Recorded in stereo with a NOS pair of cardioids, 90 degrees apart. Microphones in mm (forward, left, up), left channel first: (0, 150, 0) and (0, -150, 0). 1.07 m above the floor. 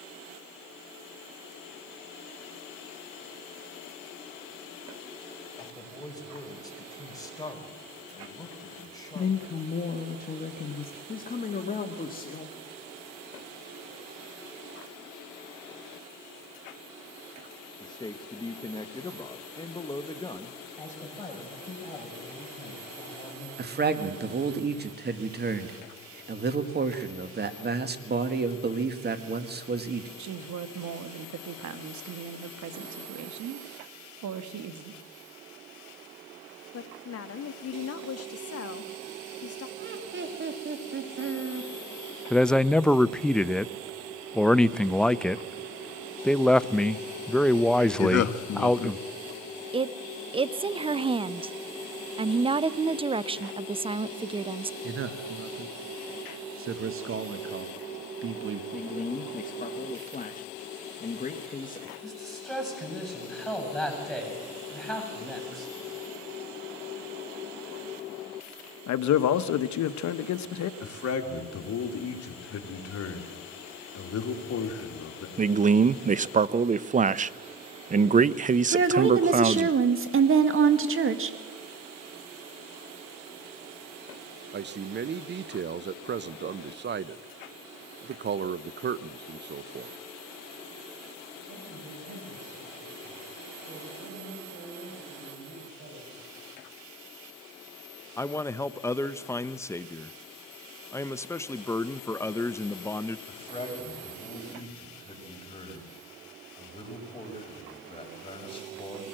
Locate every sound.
5.6 s a man speaking: 10° left, 4.5 m
9.2 s a woman speaking: 30° left, 1.3 m
11.1 s a woman speaking: 30° left, 1.5 m
17.8 s a man speaking: 15° left, 1.0 m
20.8 s a man speaking: 5° left, 5.5 m
23.6 s a man speaking: 35° right, 1.7 m
30.2 s a woman speaking: 70° right, 1.4 m
36.7 s a woman speaking: 55° left, 1.6 m
39.8 s laughter: 40° right, 3 m
42.3 s a man speaking: straight ahead, 0.5 m
48.0 s a man speaking: 55° left, 1.3 m
49.7 s a woman speaking: 20° right, 0.6 m
54.8 s a man speaking: 50° right, 1.2 m
58.7 s a man speaking: 30° left, 1.3 m
62.0 s a man speaking: straight ahead, 8.5 m
68.9 s a man speaking: 70° left, 1.1 m
70.8 s a man speaking: 55° left, 2.5 m
75.4 s a man speaking: 25° right, 0.6 m
78.7 s a woman speaking: 45° right, 1.8 m
84.5 s a man speaking: 40° right, 0.6 m
91.5 s a man speaking: 55° right, 7.5 m
98.2 s a man speaking: 10° left, 0.6 m
103.3 s a man speaking: 15° left, 5.5 m